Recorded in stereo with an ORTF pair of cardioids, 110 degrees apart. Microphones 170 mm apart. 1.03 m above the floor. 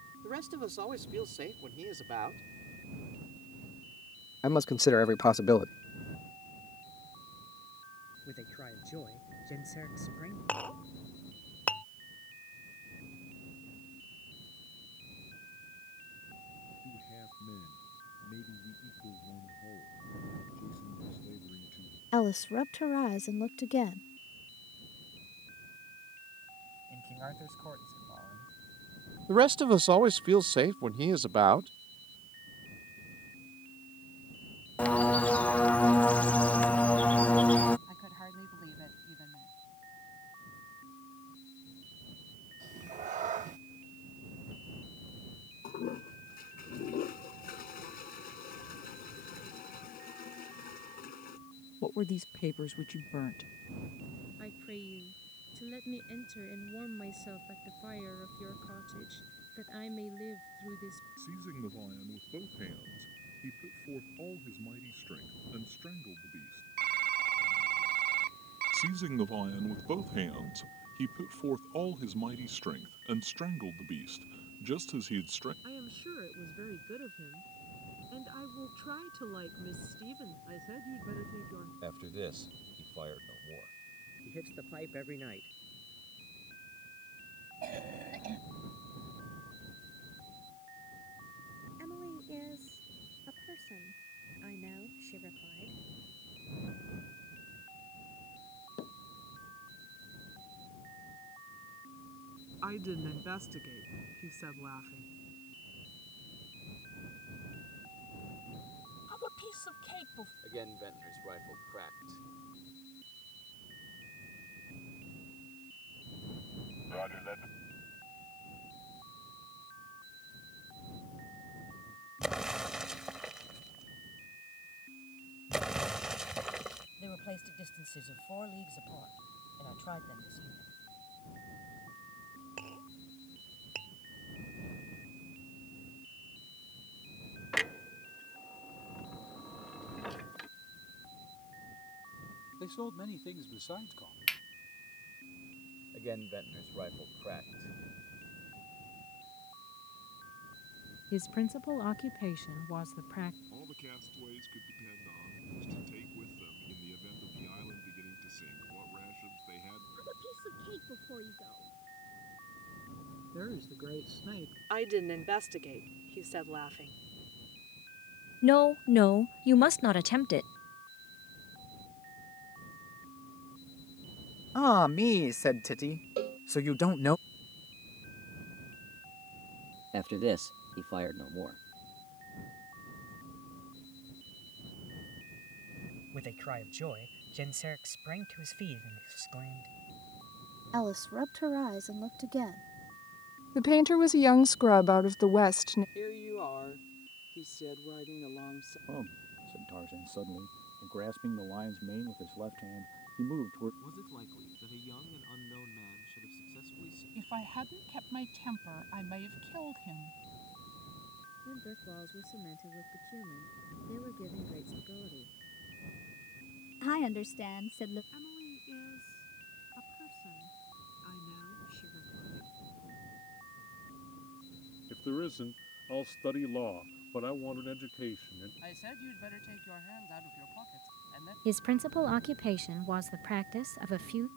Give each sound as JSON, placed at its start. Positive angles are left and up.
{"t": 0.2, "sound": "a man speaking", "azimuth_deg": -65}
{"t": 4.4, "sound": "a man speaking", "azimuth_deg": 20}
{"t": 8.2, "sound": "a man speaking", "azimuth_deg": 20}
{"t": 10.5, "sound": "a clink", "azimuth_deg": 10}
{"t": 16.8, "sound": "a man speaking", "azimuth_deg": 60}
{"t": 22.1, "sound": "a woman speaking", "azimuth_deg": 45}
{"t": 26.9, "sound": "a man speaking", "azimuth_deg": -15}
{"t": 29.3, "sound": "a man speaking", "azimuth_deg": -30}
{"t": 34.8, "sound": "a bird", "azimuth_deg": 10}
{"t": 37.9, "sound": "a woman speaking", "azimuth_deg": -20}
{"t": 42.6, "sound": "a cat meowing", "azimuth_deg": -45}
{"t": 45.6, "sound": "a toilet flushing", "azimuth_deg": 60}
{"t": 51.8, "sound": "a woman speaking", "azimuth_deg": 60}
{"t": 54.4, "sound": "a woman speaking", "azimuth_deg": 0}
{"t": 61.2, "sound": "a man speaking", "azimuth_deg": -15}
{"t": 66.8, "sound": "typing on a keyboard", "azimuth_deg": -60}
{"t": 68.7, "sound": "a man speaking", "azimuth_deg": -40}
{"t": 75.6, "sound": "a woman speaking", "azimuth_deg": -30}
{"t": 80.5, "sound": "a woman speaking", "azimuth_deg": -45}
{"t": 81.8, "sound": "a man speaking", "azimuth_deg": -30}
{"t": 84.2, "sound": "a man speaking", "azimuth_deg": -5}
{"t": 87.6, "sound": "a cough", "azimuth_deg": -55}
{"t": 91.8, "sound": "a woman speaking", "azimuth_deg": -15}
{"t": 98.8, "sound": "hammering", "azimuth_deg": 70}
{"t": 102.6, "sound": "a woman speaking", "azimuth_deg": -15}
{"t": 109.1, "sound": "a woman speaking", "azimuth_deg": 30}
{"t": 110.4, "sound": "a man speaking", "azimuth_deg": -20}
{"t": 116.9, "sound": "a man speaking", "azimuth_deg": 10}
{"t": 122.2, "sound": "an explosion", "azimuth_deg": -5}
{"t": 127.0, "sound": "a woman speaking", "azimuth_deg": 30}
{"t": 132.6, "sound": "a clink", "azimuth_deg": -50}
{"t": 137.5, "sound": "a clunk", "azimuth_deg": 0}
{"t": 142.6, "sound": "a man speaking", "azimuth_deg": 25}
{"t": 144.3, "sound": "cutlery clinking", "azimuth_deg": 5}
{"t": 145.9, "sound": "a man speaking", "azimuth_deg": -15}
{"t": 151.1, "sound": "a woman speaking", "azimuth_deg": 65}
{"t": 153.5, "sound": "a man speaking", "azimuth_deg": -50}
{"t": 159.9, "sound": "a woman speaking", "azimuth_deg": -30}
{"t": 163.3, "sound": "a man speaking", "azimuth_deg": -25}
{"t": 164.7, "sound": "a woman speaking", "azimuth_deg": -45}
{"t": 168.4, "sound": "a woman speaking", "azimuth_deg": 70}
{"t": 174.6, "sound": "a man speaking", "azimuth_deg": 20}
{"t": 176.2, "sound": "a cowbell", "azimuth_deg": -65}
{"t": 179.9, "sound": "a man speaking", "azimuth_deg": -40}
{"t": 186.1, "sound": "a man speaking", "azimuth_deg": -60}
{"t": 190.7, "sound": "a woman speaking", "azimuth_deg": -20}
{"t": 193.6, "sound": "a woman speaking", "azimuth_deg": 25}
{"t": 195.9, "sound": "a woman speaking", "azimuth_deg": 35}
{"t": 198.9, "sound": "a man speaking", "azimuth_deg": -30}
{"t": 203.8, "sound": "a man speaking", "azimuth_deg": 30}
{"t": 207.2, "sound": "a woman speaking", "azimuth_deg": -35}
{"t": 211.4, "sound": "a woman speaking", "azimuth_deg": 15}
{"t": 216.8, "sound": "a woman speaking", "azimuth_deg": 45}
{"t": 218.1, "sound": "a woman speaking", "azimuth_deg": 65}
{"t": 224.9, "sound": "a man speaking", "azimuth_deg": 25}
{"t": 228.6, "sound": "a woman speaking", "azimuth_deg": 65}
{"t": 231.4, "sound": "a woman speaking", "azimuth_deg": -70}